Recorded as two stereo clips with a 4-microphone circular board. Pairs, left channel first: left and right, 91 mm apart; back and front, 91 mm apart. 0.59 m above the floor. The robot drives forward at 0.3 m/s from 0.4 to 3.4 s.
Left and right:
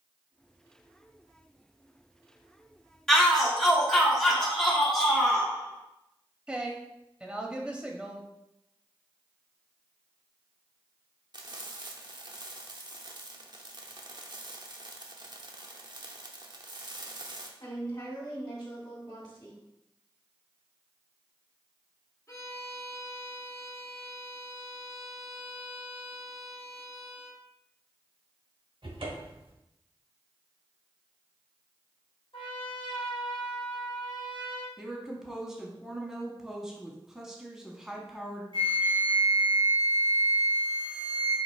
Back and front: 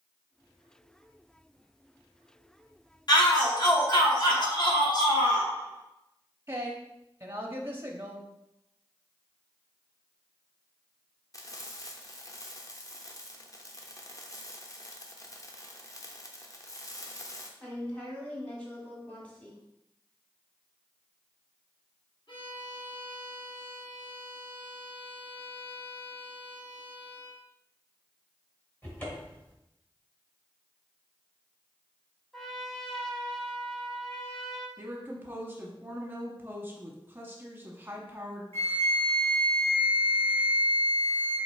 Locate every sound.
3.1 s a shout: 175° left, 0.9 m
6.5 s a woman speaking: 25° right, 0.6 m
11.3 s frying: 130° right, 0.6 m
17.6 s a woman speaking: 110° left, 1.6 m
22.3 s a violin: 150° left, 1.7 m
28.8 s a cupboard door: 105° right, 1.1 m
32.3 s a trumpet: 90° left, 0.8 m
34.8 s a woman speaking: 10° right, 0.9 m
38.5 s a flute: 115° right, 2 m